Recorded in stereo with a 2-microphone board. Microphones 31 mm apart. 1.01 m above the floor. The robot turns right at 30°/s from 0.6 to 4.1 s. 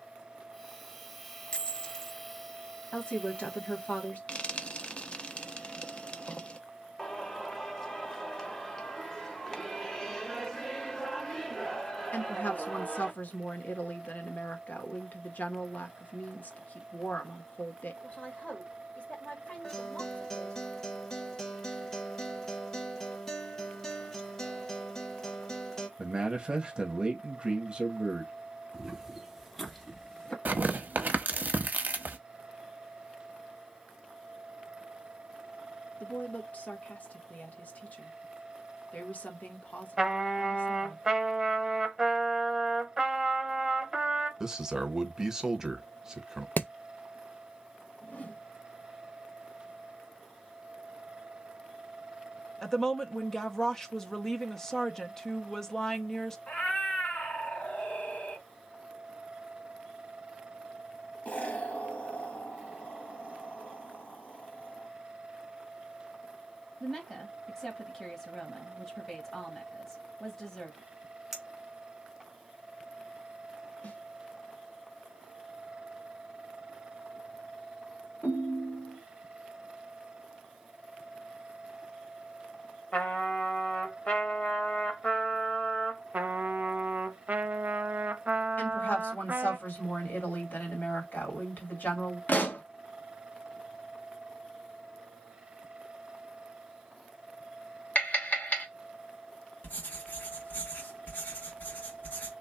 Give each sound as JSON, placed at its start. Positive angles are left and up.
{"t": 1.5, "sound": "a dropped coin", "side_deg": 35, "distance_m": 0.6}
{"t": 2.9, "sound": "a woman speaking", "azimuth_deg": 30, "distance_m": 1.4}
{"t": 4.3, "sound": "frying", "side_deg": 35, "distance_m": 0.6}
{"t": 7.0, "sound": "singing", "side_deg": 15, "distance_m": 0.9}
{"t": 12.1, "sound": "a woman speaking", "side_deg": 60, "distance_m": 0.9}
{"t": 18.0, "sound": "a woman speaking", "side_deg": 60, "distance_m": 2.0}
{"t": 19.6, "sound": "a guitar", "side_deg": 20, "distance_m": 1.1}
{"t": 26.0, "sound": "a man speaking", "side_deg": -30, "distance_m": 0.9}
{"t": 28.7, "sound": "footsteps", "side_deg": -15, "distance_m": 1.3}
{"t": 30.4, "sound": "tearing paper", "side_deg": -70, "distance_m": 0.7}
{"t": 36.0, "sound": "a woman speaking", "side_deg": 55, "distance_m": 1.2}
{"t": 40.0, "sound": "a trumpet", "side_deg": -10, "distance_m": 1.1}
{"t": 44.4, "sound": "a man speaking", "side_deg": -20, "distance_m": 0.9}
{"t": 46.6, "sound": "hammering", "side_deg": 90, "distance_m": 0.5}
{"t": 48.0, "sound": "a whoosh", "side_deg": 55, "distance_m": 2.0}
{"t": 52.6, "sound": "a woman speaking", "side_deg": 20, "distance_m": 0.6}
{"t": 56.5, "sound": "a cat meowing", "side_deg": 50, "distance_m": 2.0}
{"t": 61.2, "sound": "an explosion", "side_deg": 55, "distance_m": 2.5}
{"t": 66.8, "sound": "a woman speaking", "side_deg": 25, "distance_m": 1.2}
{"t": 71.3, "sound": "a clink", "side_deg": -10, "distance_m": 0.9}
{"t": 73.8, "sound": "a snare drum", "side_deg": 60, "distance_m": 1.9}
{"t": 78.2, "sound": "a ringtone", "side_deg": 65, "distance_m": 1.5}
{"t": 82.9, "sound": "a trumpet", "side_deg": 45, "distance_m": 1.3}
{"t": 86.1, "sound": "a trumpet", "side_deg": -60, "distance_m": 0.6}
{"t": 88.6, "sound": "a woman speaking", "side_deg": 85, "distance_m": 2.0}
{"t": 92.3, "sound": "a pop", "side_deg": 70, "distance_m": 0.8}
{"t": 98.0, "sound": "tapping", "side_deg": 60, "distance_m": 2.0}
{"t": 99.6, "sound": "writing", "side_deg": 75, "distance_m": 1.5}